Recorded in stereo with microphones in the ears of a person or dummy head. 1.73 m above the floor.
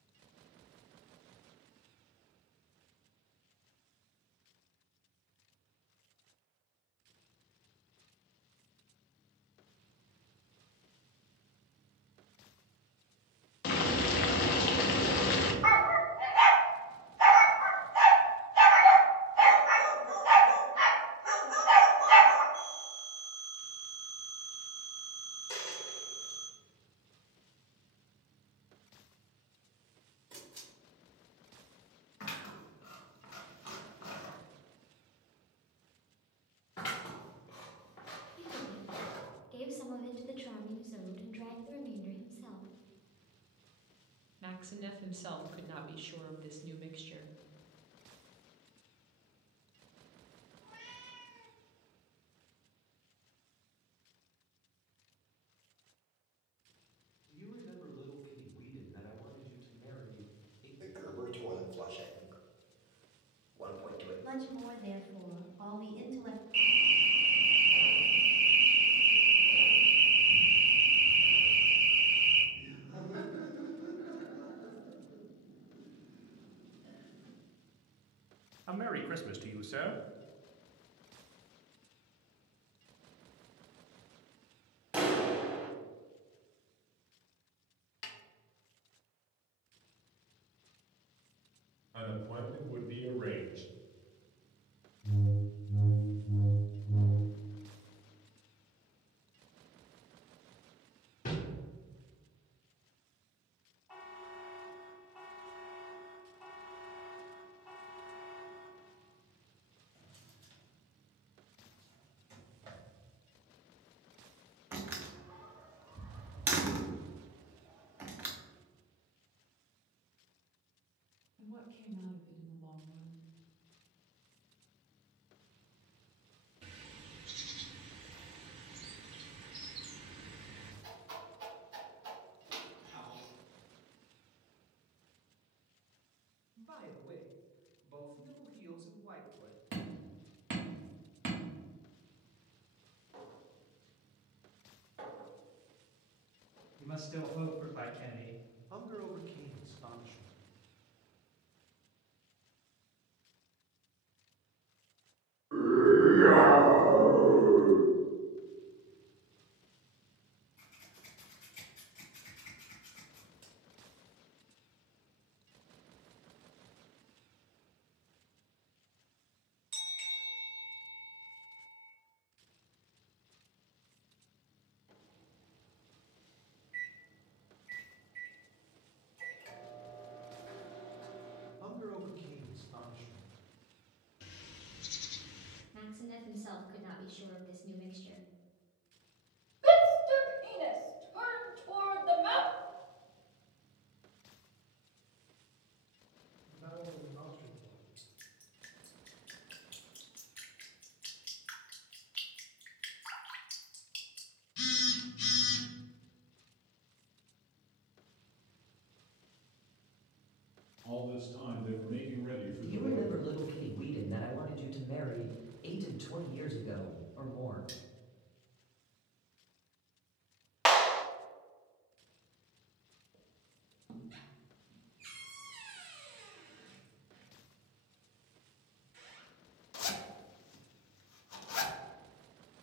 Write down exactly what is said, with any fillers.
Gave some of it to the charming Isolde and drank the remainder himself. Maxineff himself could not be sure of this new mixture. Do you remember little Kitty Whedon that I wanted you to marry? The Gerber toilet flushing. One point to it. Much more, therefore, all the intellect. A Merry Christmas to you, sir. An appointment would be arranged. What came out of it in the long run? By the way, both Nibble Heels and Whitewood. You must still hope for Kennedy. Hunger overcame astonishment. Maxineff himself could not be sure of this new mixture. Mister Penis, turn toward the map! Battle of the Nostril. All this time they were making ready for the... You remember little Kitty Whedon that I wanted you to marry eight to twenty years ago, or more.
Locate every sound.
13.6 s boiling: 45° left (ahead or behind), 0.5 m
15.6 s a dog barking: 25° right (ahead or behind), 1.3 m
22.5 s a phone ringing: 60° right (ahead or behind), 1.8 m
25.5 s a dropped coin: 15° left (ahead or behind), 1.1 m
30.3 s a camera shutter: 25° right (ahead or behind), 1.4 m
32.2 s scissors: 60° left (ahead or behind), 1.1 m
33.7 s tapping: 35° right (ahead or behind), 1.5 m
36.8 s scissors: 20° left (ahead or behind), 1.4 m
38.4 s a woman speaking: centre (ahead or behind), 0.9 m
44.4 s a woman speaking: 35° right (ahead or behind), 0.6 m
50.6 s a cat meowing: 25° right (ahead or behind), 1.5 m
57.3 s a man speaking: 20° left (ahead or behind), 0.9 m
60.8 s a toilet flushing: 25° right (ahead or behind), 0.7 m
64.2 s a woman speaking: 45° right (ahead or behind), 1.3 m
66.5 s an alarm: 55° right (ahead or behind), 1.7 m
72.5 s laughter: 60° right (ahead or behind), 1.6 m
78.7 s a man speaking: 70° right (ahead or behind), 0.5 m
84.9 s a clap: 15° right (ahead or behind), 0.9 m
88.0 s a snare drum: 55° left (ahead or behind), 0.5 m
91.9 s a man speaking: 70° right (ahead or behind), 1.8 m
95.0 s a whoosh: 85° left, 0.8 m
101.2 s a whoosh: 40° left (ahead or behind), 1.0 m
103.9 s a buzzer: 5° right (ahead or behind), 0.9 m
110.0 s a drawer: 40° right (ahead or behind), 1.4 m
114.7 s a door slam: 15° right (ahead or behind), 0.6 m
121.4 s a woman speaking: 30° right (ahead or behind), 1.0 m
126.6 s a bird: 35° right (ahead or behind), 0.6 m
130.8 s a whoosh: 70° right (ahead or behind), 1.4 m
136.6 s a man speaking: 60° right (ahead or behind), 1.2 m
139.7 s hammering: 60° right (ahead or behind), 1.0 m
143.1 s a clink: 60° right (ahead or behind), 1.6 m
146.8 s a man speaking: 60° right (ahead or behind), 1.4 m
148.7 s a man speaking: 25° right (ahead or behind), 0.7 m
155.5 s a scream: 70° right (ahead or behind), 2.0 m
160.6 s scissors: 40° left (ahead or behind), 1.3 m
163.3 s a crack: 30° right (ahead or behind), 1.1 m
169.7 s a bell: 35° right (ahead or behind), 1.2 m
174.9 s a microwave: 60° right (ahead or behind), 1.9 m
181.6 s a man speaking: 35° right (ahead or behind), 0.8 m
184.2 s a bird: 60° left (ahead or behind), 0.5 m
185.7 s a woman speaking: 70° right (ahead or behind), 1.1 m
189.6 s a shout: 85° right, 1.9 m
196.5 s a man speaking: 65° right (ahead or behind), 1.7 m
198.0 s dripping: 5° left (ahead or behind), 0.6 m
204.6 s a phone buzzing: 55° left (ahead or behind), 1.1 m
210.8 s a man speaking: 75° right (ahead or behind), 1.6 m
212.6 s a man speaking: 30° left (ahead or behind), 1.0 m
217.7 s cutlery clinking: 50° right (ahead or behind), 1.6 m
220.7 s a clap: 5° right (ahead or behind), 0.5 m
223.1 s a squeak: 45° right (ahead or behind), 0.8 m
229.7 s a zipper: 85° left, 0.6 m